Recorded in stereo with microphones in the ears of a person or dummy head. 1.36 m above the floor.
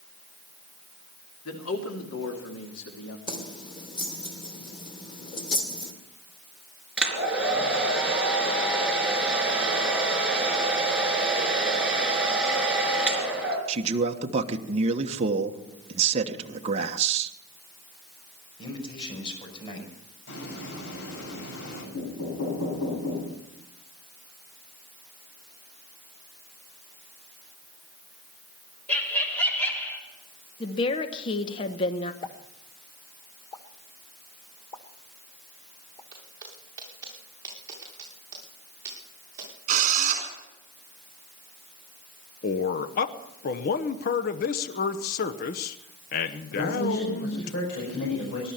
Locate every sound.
1.4 s a man speaking: 85° left, 3.5 m; by 3.2 s 70° left (ahead or behind), 3 m
3.3 s keys jangling: 30° left (ahead or behind), 2.5 m
7.0 s a hair dryer: 5° right (ahead or behind), 4 m
13.7 s a man speaking: 30° right (ahead or behind), 1.2 m
18.6 s a man speaking: 30° left (ahead or behind), 5.5 m
20.3 s a hiss: 70° left (ahead or behind), 8.5 m
21.9 s knocking: 70° left (ahead or behind), 6.5 m
28.9 s laughter: 15° left (ahead or behind), 4 m
30.6 s a woman speaking: 30° left (ahead or behind), 1.0 m
32.2 s a pop: 25° left (ahead or behind), 1.8 m
36.1 s footsteps: 15° right (ahead or behind), 7 m
39.7 s a drill: 40° right (ahead or behind), 4 m
42.4 s a man speaking: 50° left (ahead or behind), 0.9 m
46.5 s a man speaking: 75° left (ahead or behind), 5 m